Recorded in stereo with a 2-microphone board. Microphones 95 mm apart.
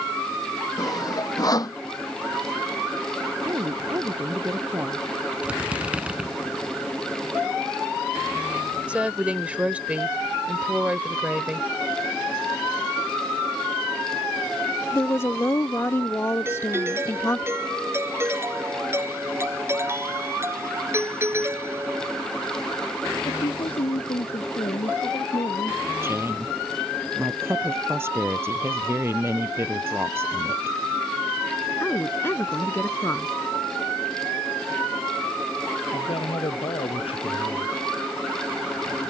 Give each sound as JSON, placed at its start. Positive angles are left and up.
{"t": 0.8, "sound": "sawing", "side_deg": 40}
{"t": 3.4, "sound": "a woman speaking", "side_deg": -35}
{"t": 5.4, "sound": "a squeak", "side_deg": -15}
{"t": 8.9, "sound": "a woman speaking", "side_deg": -15}
{"t": 14.9, "sound": "a woman speaking", "side_deg": 25}
{"t": 16.4, "sound": "a doorbell", "side_deg": -25}
{"t": 23.3, "sound": "a woman speaking", "side_deg": 85}
{"t": 26.0, "sound": "a woman speaking", "side_deg": -25}
{"t": 31.8, "sound": "a woman speaking", "side_deg": 25}
{"t": 35.9, "sound": "a man speaking", "side_deg": 75}